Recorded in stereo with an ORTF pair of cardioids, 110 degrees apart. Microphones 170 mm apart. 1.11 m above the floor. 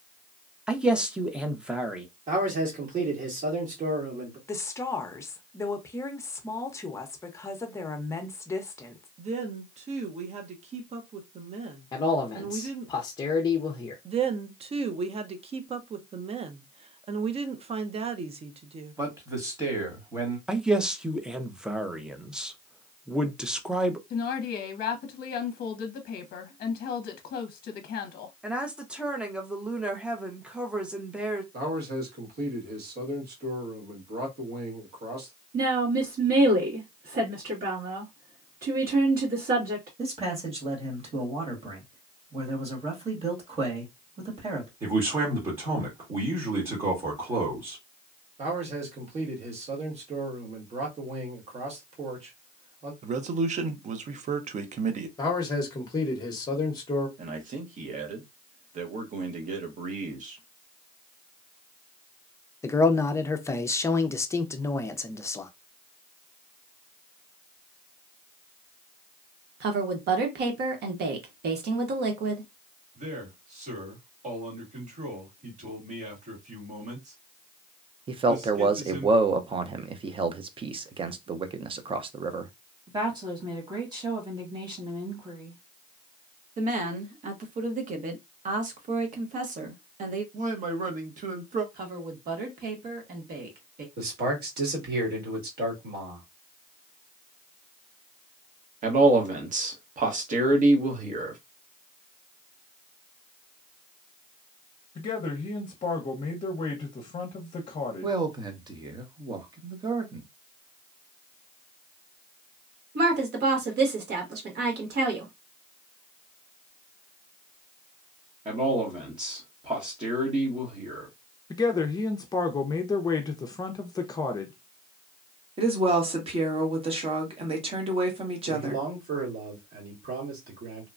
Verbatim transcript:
I guess you and Vari. Bowers has completed his southern storeroom and... The stars, though appearing small to us because of their immense distance. Then, too, we had to keep up with the men. At all events, and we didn't... posterity will hear. Then, too, we had to keep up with the men. And we didn't find that easy to do. But the stair, when... I guess you Anvarians would describe... Thenardier rapidly unfolded the paper and held it close to the candle. And as the turning of the lunar heaven covers and bears... Bowers has completed his southern storeroom and brought the wing across... Now, Miss Maylie, said Mister Brownlow, to return to the subject... This passage led him to a water brink, where there was a roughly built quay with a parapet. If we swam the Potomac, we usually took off our clothes. Bowers has completed his southern storeroom and brought the wing across the porch... The resolution was referred to a committee. Bowers has completed his southern store... And I think, he added, that we're going to get a breeze. The girl nodded her face, showing distinct annoyance and dislike. Cover with buttered paper and bake, basting with the liquid. There, sir, all under control, he told me after a few moments. He felt there was a woe upon him if he held his peace against the wickedness across the river. The bachelors made a great show of indignation and inquiry. The man, at the foot of the gibbet, asked for a confessor, and they... Why am I running to and fro? Cover with buttered paper and bake. bake. The sparks disappeared into its dark maw. At all events, posterity will hear of. Together, he and Spargle made their way to the front of the cottage. Well then, dear, walk in the garden. Martha's the boss of this establishment, I can tell you. At all events, posterity will hear. Together, he and Spargle made their way to the front of the cottage. It is well, said Piero with a shrug, and they turned away from each other. He longed for her love, and he promised to grant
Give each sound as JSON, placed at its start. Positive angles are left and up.
{"t": 0.7, "sound": "a man speaking", "azimuth_deg": -5, "distance_m": 0.6}
{"t": 2.3, "sound": "a man speaking", "azimuth_deg": -50, "distance_m": 1.8}
{"t": 4.5, "sound": "a woman speaking", "azimuth_deg": 15, "distance_m": 0.8}
{"t": 9.2, "sound": "a woman speaking", "azimuth_deg": -40, "distance_m": 0.8}
{"t": 11.9, "sound": "a man speaking", "azimuth_deg": 25, "distance_m": 0.6}
{"t": 14.1, "sound": "a woman speaking", "azimuth_deg": -35, "distance_m": 0.6}
{"t": 19.0, "sound": "a man speaking", "azimuth_deg": -20, "distance_m": 1.4}
{"t": 20.5, "sound": "a man speaking", "azimuth_deg": -5, "distance_m": 0.5}
{"t": 24.1, "sound": "a woman speaking", "azimuth_deg": 60, "distance_m": 0.7}
{"t": 28.4, "sound": "a woman speaking", "azimuth_deg": -5, "distance_m": 0.6}
{"t": 31.5, "sound": "a man speaking", "azimuth_deg": -65, "distance_m": 1.7}
{"t": 35.5, "sound": "a woman speaking", "azimuth_deg": -55, "distance_m": 1.7}
{"t": 40.0, "sound": "a man speaking", "azimuth_deg": -35, "distance_m": 1.7}
{"t": 44.8, "sound": "a man speaking", "azimuth_deg": -35, "distance_m": 1.4}
{"t": 48.4, "sound": "a man speaking", "azimuth_deg": -35, "distance_m": 1.4}
{"t": 53.0, "sound": "a man speaking", "azimuth_deg": -40, "distance_m": 0.6}
{"t": 55.2, "sound": "a man speaking", "azimuth_deg": 20, "distance_m": 0.9}
{"t": 57.2, "sound": "a man speaking", "azimuth_deg": -50, "distance_m": 0.9}
{"t": 62.6, "sound": "a man speaking", "azimuth_deg": 15, "distance_m": 0.5}
{"t": 69.6, "sound": "a woman speaking", "azimuth_deg": -65, "distance_m": 1.1}
{"t": 73.0, "sound": "a man speaking", "azimuth_deg": -40, "distance_m": 2.0}
{"t": 78.1, "sound": "a man speaking", "azimuth_deg": -30, "distance_m": 0.6}
{"t": 82.9, "sound": "a woman speaking", "azimuth_deg": -25, "distance_m": 1.6}
{"t": 86.6, "sound": "a woman speaking", "azimuth_deg": -45, "distance_m": 1.0}
{"t": 90.3, "sound": "a man speaking", "azimuth_deg": -45, "distance_m": 0.9}
{"t": 91.7, "sound": "a woman speaking", "azimuth_deg": -60, "distance_m": 1.3}
{"t": 94.0, "sound": "a man speaking", "azimuth_deg": -60, "distance_m": 1.9}
{"t": 98.8, "sound": "a man speaking", "azimuth_deg": -45, "distance_m": 1.1}
{"t": 105.0, "sound": "a man speaking", "azimuth_deg": 40, "distance_m": 0.8}
{"t": 108.0, "sound": "a man speaking", "azimuth_deg": -25, "distance_m": 0.9}
{"t": 113.0, "sound": "a woman speaking", "azimuth_deg": -70, "distance_m": 1.5}
{"t": 118.5, "sound": "a man speaking", "azimuth_deg": -30, "distance_m": 1.2}
{"t": 121.5, "sound": "a man speaking", "azimuth_deg": 20, "distance_m": 0.5}
{"t": 125.6, "sound": "a woman speaking", "azimuth_deg": -35, "distance_m": 1.2}
{"t": 128.5, "sound": "a man speaking", "azimuth_deg": -55, "distance_m": 1.9}